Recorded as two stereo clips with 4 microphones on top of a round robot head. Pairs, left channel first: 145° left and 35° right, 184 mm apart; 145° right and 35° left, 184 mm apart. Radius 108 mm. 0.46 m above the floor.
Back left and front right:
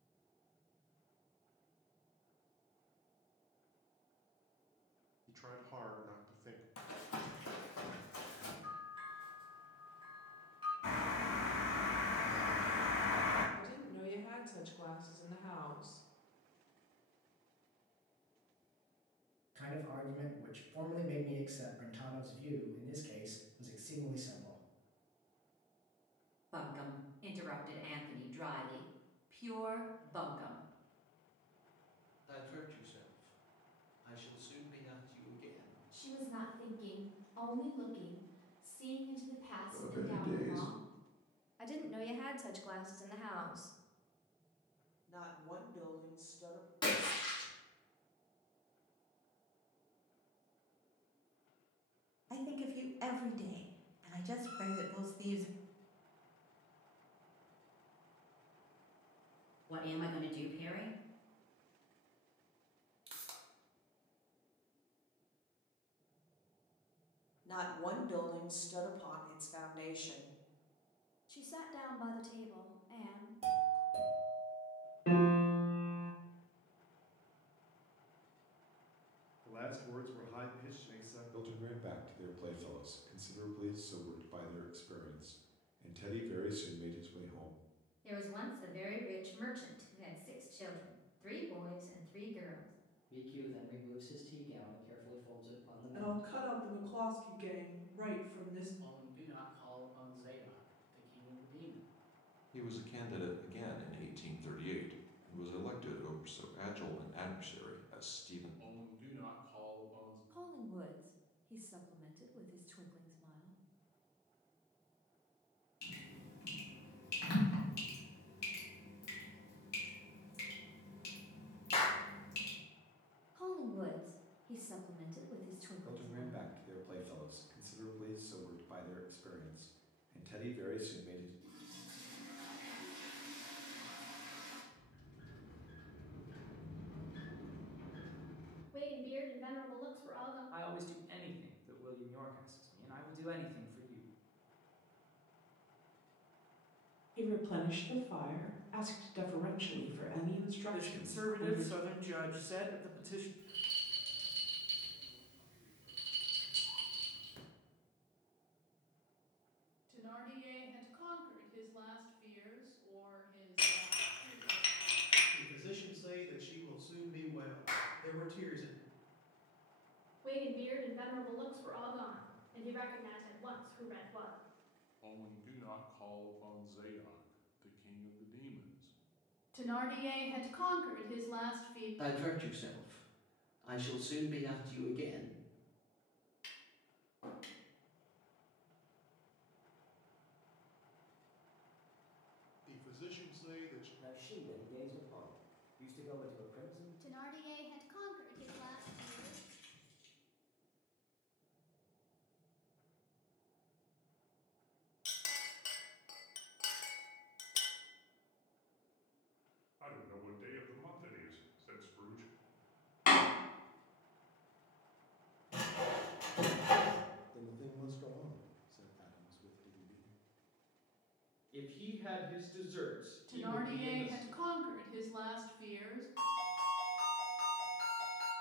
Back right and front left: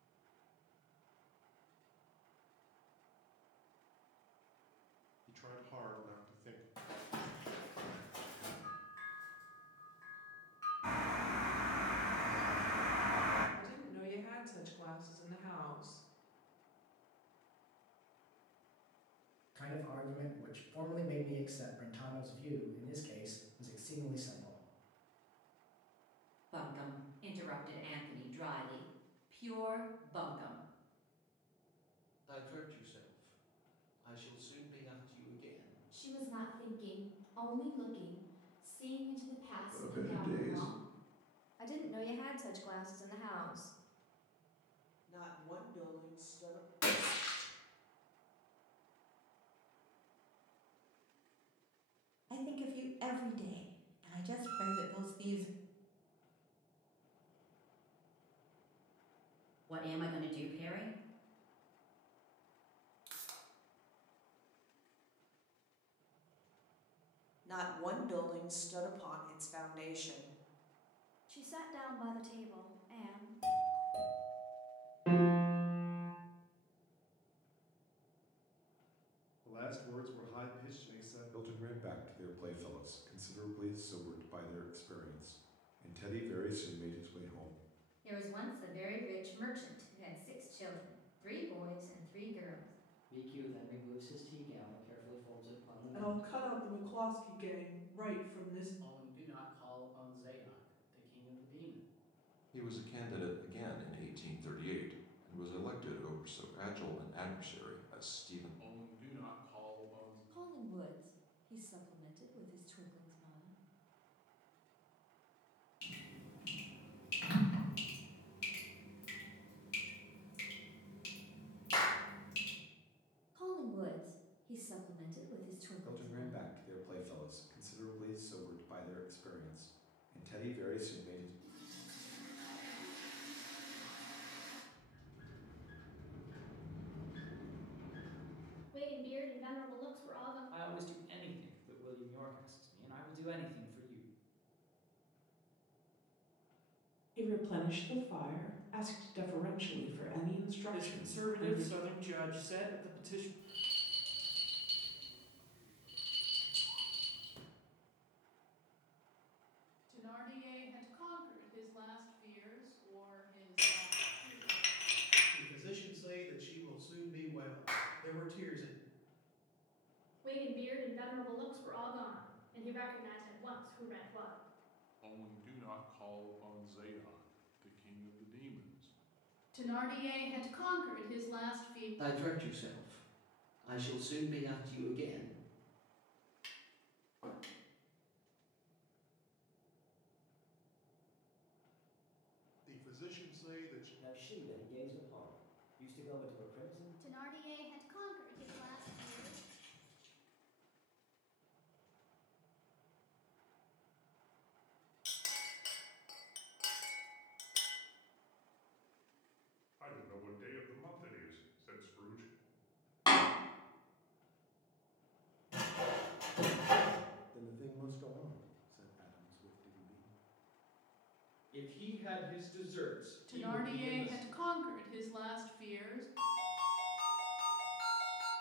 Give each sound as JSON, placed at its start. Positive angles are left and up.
{"t": 5.3, "sound": "a man speaking", "azimuth_deg": 25, "distance_m": 0.8}
{"t": 6.8, "sound": "running footsteps", "azimuth_deg": 145, "distance_m": 1.0}
{"t": 8.6, "sound": "a bell", "azimuth_deg": -80, "distance_m": 1.3}
{"t": 10.8, "sound": "a bird", "azimuth_deg": 130, "distance_m": 0.9}
{"t": 13.6, "sound": "a woman speaking", "azimuth_deg": -160, "distance_m": 1.0}
{"t": 19.6, "sound": "a man speaking", "azimuth_deg": -80, "distance_m": 1.9}
{"t": 26.5, "sound": "a woman speaking", "azimuth_deg": 30, "distance_m": 1.1}
{"t": 32.3, "sound": "a man speaking", "azimuth_deg": 155, "distance_m": 1.4}
{"t": 35.9, "sound": "a woman speaking", "azimuth_deg": 165, "distance_m": 1.5}
{"t": 39.7, "sound": "a man speaking", "azimuth_deg": 95, "distance_m": 1.1}
{"t": 41.6, "sound": "a woman speaking", "azimuth_deg": -120, "distance_m": 0.8}
{"t": 45.1, "sound": "a woman speaking", "azimuth_deg": -155, "distance_m": 1.2}
{"t": 46.8, "sound": "a splash", "azimuth_deg": -150, "distance_m": 1.3}
{"t": 52.3, "sound": "a woman speaking", "azimuth_deg": 15, "distance_m": 0.9}
{"t": 54.5, "sound": "a squeak", "azimuth_deg": 25, "distance_m": 1.2}
{"t": 59.7, "sound": "a woman speaking", "azimuth_deg": 120, "distance_m": 1.6}
{"t": 63.1, "sound": "a pop", "azimuth_deg": 25, "distance_m": 0.9}
{"t": 67.5, "sound": "a woman speaking", "azimuth_deg": 125, "distance_m": 0.9}
{"t": 71.3, "sound": "a woman speaking", "azimuth_deg": 115, "distance_m": 0.9}
{"t": 73.4, "sound": "a doorbell", "azimuth_deg": -85, "distance_m": 1.7}
{"t": 75.1, "sound": "a piano", "azimuth_deg": 125, "distance_m": 1.7}
{"t": 79.5, "sound": "a man speaking", "azimuth_deg": -145, "distance_m": 0.9}
{"t": 81.3, "sound": "a man speaking", "azimuth_deg": -30, "distance_m": 0.7}
{"t": 88.0, "sound": "a woman speaking", "azimuth_deg": -135, "distance_m": 1.6}
{"t": 93.1, "sound": "a man speaking", "azimuth_deg": -175, "distance_m": 1.0}
{"t": 95.9, "sound": "a woman speaking", "azimuth_deg": -65, "distance_m": 1.2}
{"t": 98.8, "sound": "a man speaking", "azimuth_deg": -40, "distance_m": 1.7}
{"t": 102.5, "sound": "a man speaking", "azimuth_deg": 170, "distance_m": 0.8}
{"t": 108.6, "sound": "a man speaking", "azimuth_deg": -45, "distance_m": 1.5}
{"t": 110.3, "sound": "a woman speaking", "azimuth_deg": 35, "distance_m": 0.8}
{"t": 115.8, "sound": "dripping", "azimuth_deg": 180, "distance_m": 1.5}
{"t": 121.7, "sound": "a clap", "azimuth_deg": 165, "distance_m": 0.7}
{"t": 123.3, "sound": "a woman speaking", "azimuth_deg": 40, "distance_m": 0.9}
{"t": 125.8, "sound": "a man speaking", "azimuth_deg": -95, "distance_m": 0.9}
{"t": 131.4, "sound": "a toilet flushing", "azimuth_deg": 25, "distance_m": 1.5}
{"t": 134.7, "sound": "a sliding door", "azimuth_deg": 180, "distance_m": 0.7}
{"t": 138.7, "sound": "a woman speaking", "azimuth_deg": -150, "distance_m": 1.3}
{"t": 140.5, "sound": "a man speaking", "azimuth_deg": 30, "distance_m": 0.9}
{"t": 147.2, "sound": "a woman speaking", "azimuth_deg": 180, "distance_m": 1.5}
{"t": 150.7, "sound": "a woman speaking", "azimuth_deg": 35, "distance_m": 0.8}
{"t": 153.4, "sound": "a rattle", "azimuth_deg": -25, "distance_m": 1.1}
{"t": 159.9, "sound": "a woman speaking", "azimuth_deg": -30, "distance_m": 1.5}
{"t": 163.6, "sound": "dishes clattering", "azimuth_deg": -175, "distance_m": 0.6}
{"t": 165.3, "sound": "a man speaking", "azimuth_deg": 175, "distance_m": 1.9}
{"t": 167.7, "sound": "a clap", "azimuth_deg": 135, "distance_m": 1.0}
{"t": 170.2, "sound": "a woman speaking", "azimuth_deg": 20, "distance_m": 1.6}
{"t": 175.0, "sound": "a man speaking", "azimuth_deg": 110, "distance_m": 0.7}
{"t": 179.5, "sound": "a woman speaking", "azimuth_deg": -140, "distance_m": 1.3}
{"t": 182.0, "sound": "a man speaking", "azimuth_deg": 55, "distance_m": 1.0}
{"t": 186.4, "sound": "tapping", "azimuth_deg": 125, "distance_m": 2.0}
{"t": 192.7, "sound": "a man speaking", "azimuth_deg": 160, "distance_m": 0.8}
{"t": 194.0, "sound": "a man speaking", "azimuth_deg": -150, "distance_m": 0.9}
{"t": 197.0, "sound": "a woman speaking", "azimuth_deg": 165, "distance_m": 0.7}
{"t": 198.3, "sound": "crumpling", "azimuth_deg": 155, "distance_m": 1.3}
{"t": 205.1, "sound": "a clink", "azimuth_deg": 180, "distance_m": 0.6}
{"t": 209.8, "sound": "a man speaking", "azimuth_deg": -70, "distance_m": 1.4}
{"t": 213.1, "sound": "a door slam", "azimuth_deg": 155, "distance_m": 0.9}
{"t": 215.5, "sound": "sawing", "azimuth_deg": -160, "distance_m": 1.9}
{"t": 217.3, "sound": "a man speaking", "azimuth_deg": 105, "distance_m": 0.8}
{"t": 221.5, "sound": "a woman speaking", "azimuth_deg": -115, "distance_m": 1.4}
{"t": 223.3, "sound": "a woman speaking", "azimuth_deg": -60, "distance_m": 1.1}
{"t": 226.2, "sound": "a ringtone", "azimuth_deg": 175, "distance_m": 1.7}